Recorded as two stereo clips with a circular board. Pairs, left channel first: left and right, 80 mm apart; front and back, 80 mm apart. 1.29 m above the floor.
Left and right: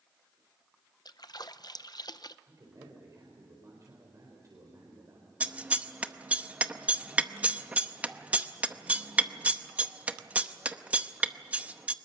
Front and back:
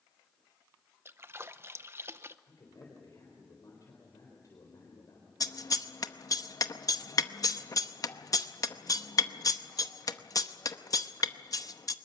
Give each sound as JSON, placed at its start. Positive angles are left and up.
{"t": 1.1, "sound": "a splash", "azimuth_deg": 120, "distance_m": 0.6}
{"t": 2.5, "sound": "a man speaking", "azimuth_deg": -45, "distance_m": 4.0}
{"t": 5.4, "sound": "scissors", "azimuth_deg": -20, "distance_m": 0.8}